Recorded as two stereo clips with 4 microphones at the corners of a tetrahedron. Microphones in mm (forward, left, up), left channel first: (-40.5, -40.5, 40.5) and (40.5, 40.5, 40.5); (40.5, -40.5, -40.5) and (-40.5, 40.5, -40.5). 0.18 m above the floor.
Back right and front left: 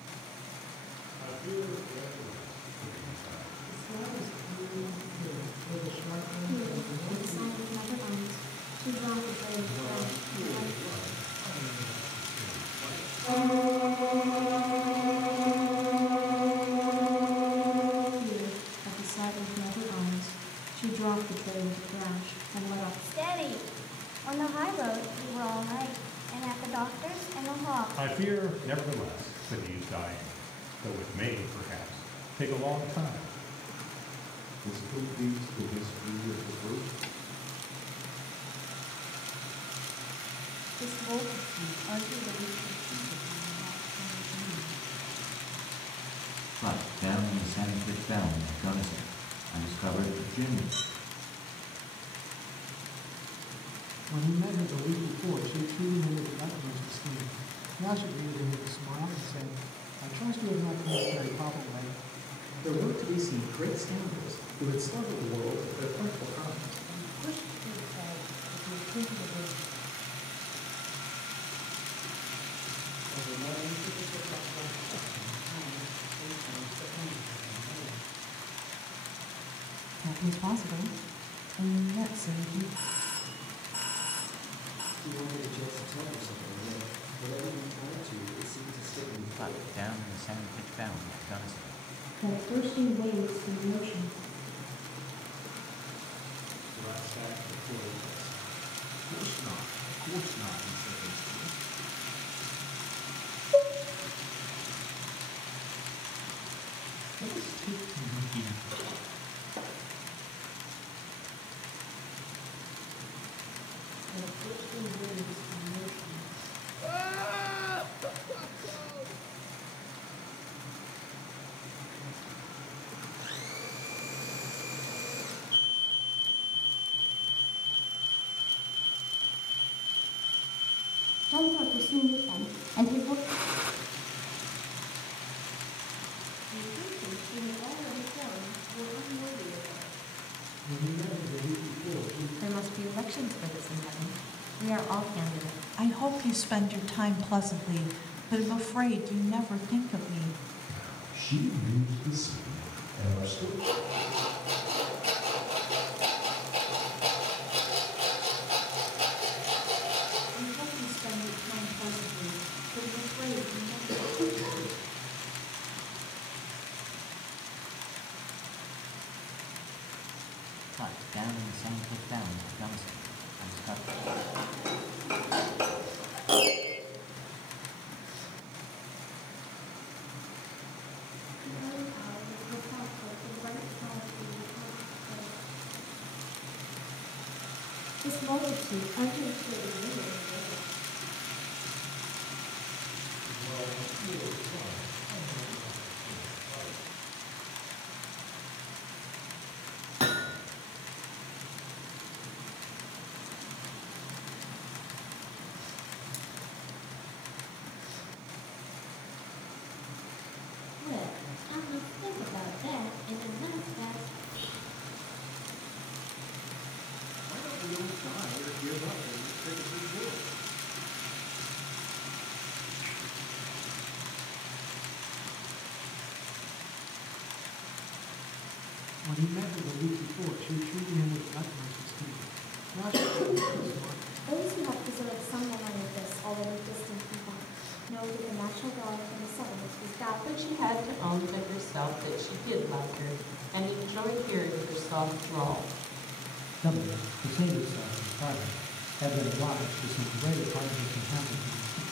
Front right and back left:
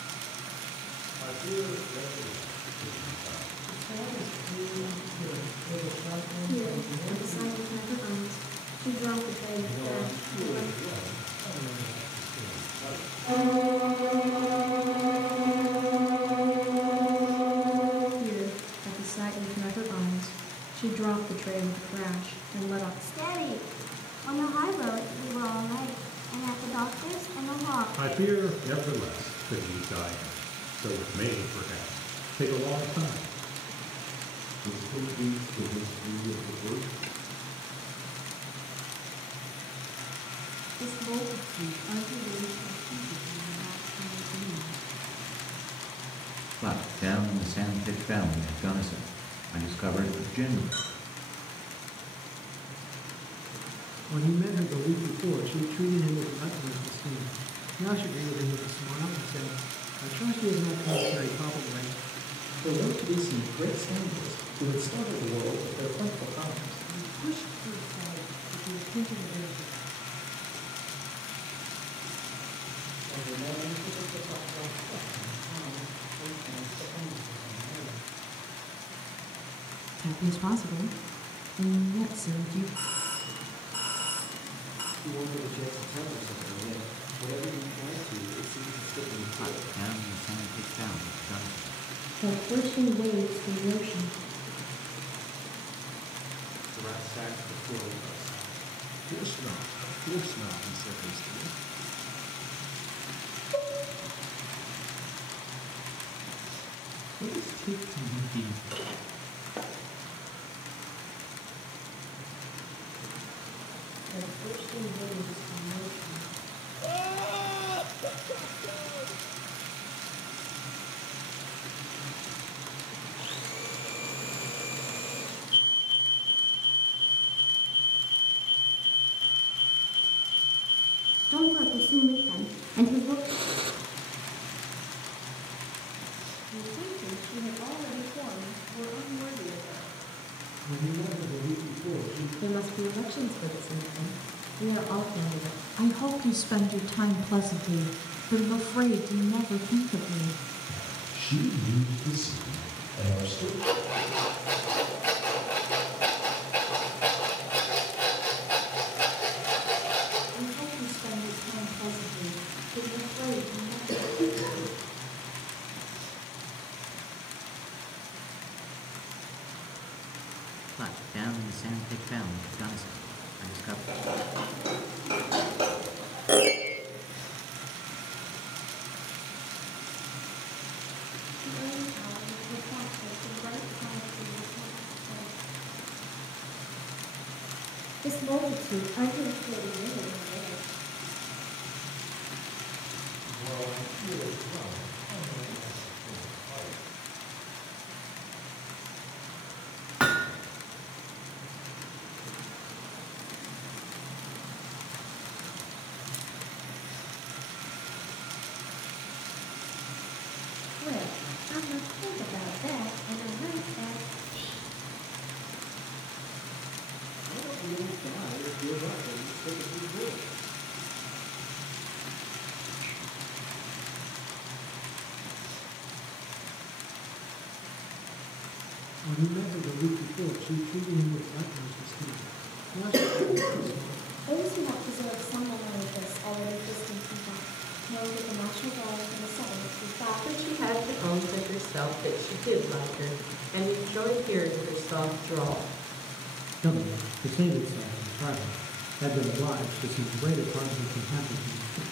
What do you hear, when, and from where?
1.2 s a man speaking: 85° left, 5 m
3.7 s a woman speaking: 175° right, 5.5 m
6.5 s a woman speaking: 10° left, 2.5 m
9.6 s a man speaking: 30° right, 3 m
13.2 s a violin: 160° left, 4.5 m
18.2 s a woman speaking: 125° right, 2 m
23.0 s a woman speaking: 25° right, 1.3 m
28.0 s a man speaking: 105° left, 1.3 m
34.6 s a man speaking: 135° left, 6.5 m
37.0 s a snare drum: 170° left, 1.7 m
40.8 s a woman speaking: 125° left, 1.0 m
46.6 s a man speaking: 145° right, 2.0 m
50.7 s a clink: 30° left, 3 m
54.1 s a man speaking: 70° left, 1.5 m
60.9 s a piano: 55° left, 5 m
62.6 s a man speaking: 100° left, 3 m
66.9 s a woman speaking: 30° left, 1.3 m
73.1 s a man speaking: straight behind, 4 m
80.0 s a woman speaking: 45° left, 1.4 m
82.8 s a doorbell: 90° right, 1.8 m
85.0 s a man speaking: 115° right, 3.5 m
89.4 s a man speaking: 60° right, 1.0 m
92.2 s a woman speaking: 135° right, 2 m
96.8 s a man speaking: 50° left, 3.5 m
99.1 s a man speaking: 70° right, 1.4 m
103.5 s dishes clattering: 40° right, 0.9 m
107.2 s a man speaking: 70° right, 1.4 m
108.7 s dishes clattering: 50° left, 2.5 m
114.1 s a woman speaking: 5° right, 4 m
116.8 s crying: 60° right, 0.6 m
123.2 s a blender: 10° right, 1.6 m
125.5 s a fire alarm: 5° right, 4.5 m
131.3 s a woman speaking: 165° right, 1.6 m
133.2 s a gunshot: 120° left, 1.1 m
136.5 s a woman speaking: 110° right, 3.5 m
140.6 s a man speaking: straight behind, 6 m
142.4 s a woman speaking: 40° right, 1.7 m
145.8 s a woman speaking: 55° right, 1.3 m
150.7 s a man speaking: straight ahead, 3.5 m
153.6 s an alarm clock: 30° left, 6.5 m
160.3 s a woman speaking: 110° left, 4 m
163.9 s a cough: straight ahead, 3.5 m
170.8 s a man speaking: 45° left, 1.4 m
173.9 s dishes clattering: 110° left, 4.5 m
176.3 s a piano: 70° left, 0.8 m
181.4 s a woman speaking: 175° right, 3 m
188.0 s a woman speaking: 105° right, 1.9 m
189.4 s a woman speaking: 60° left, 4 m
193.3 s a man speaking: 120° right, 5 m
200.0 s hammering: 55° left, 2 m
206.1 s scissors: 20° left, 2.5 m
210.8 s a woman speaking: 110° right, 3 m
214.2 s whispering: 155° left, 6 m
217.3 s a man speaking: 60° right, 2.5 m
222.8 s a finger snap: 175° left, 6.5 m
229.0 s a man speaking: 30° right, 1.4 m
232.9 s a cough: 170° right, 2 m
234.3 s a woman speaking: 65° right, 3.5 m
240.2 s a woman speaking: 85° left, 2.5 m
246.6 s a man speaking: 175° right, 1.4 m